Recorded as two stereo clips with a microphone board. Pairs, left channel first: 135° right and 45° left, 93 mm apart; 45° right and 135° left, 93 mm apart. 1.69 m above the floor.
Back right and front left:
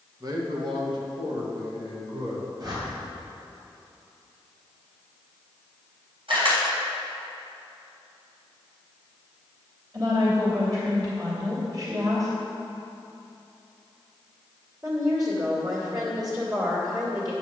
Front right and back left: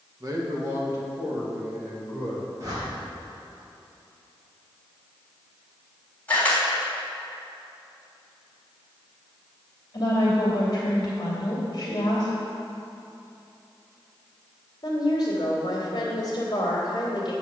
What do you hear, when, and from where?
0.2 s a man speaking: 90° left, 1.4 m; by 2.5 s 65° left, 4.5 m
2.6 s a whoosh: 90° left, 3.5 m
6.3 s a camera shutter: 30° left, 3.5 m
9.9 s a woman speaking: straight ahead, 2.5 m
14.8 s a woman speaking: straight ahead, 2.5 m